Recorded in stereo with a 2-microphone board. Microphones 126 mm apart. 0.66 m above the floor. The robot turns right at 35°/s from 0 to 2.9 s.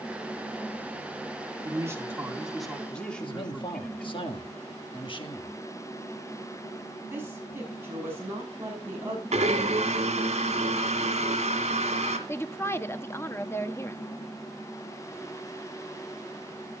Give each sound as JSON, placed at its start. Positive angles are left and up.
{"t": 1.6, "sound": "a man speaking", "azimuth_deg": -35, "distance_m": 1.7}
{"t": 3.2, "sound": "a man speaking", "side_deg": 45, "distance_m": 1.3}
{"t": 7.1, "sound": "a woman speaking", "side_deg": -20, "distance_m": 6.0}
{"t": 9.3, "sound": "a blender", "side_deg": -70, "distance_m": 1.7}
{"t": 12.3, "sound": "a woman speaking", "side_deg": 20, "distance_m": 0.6}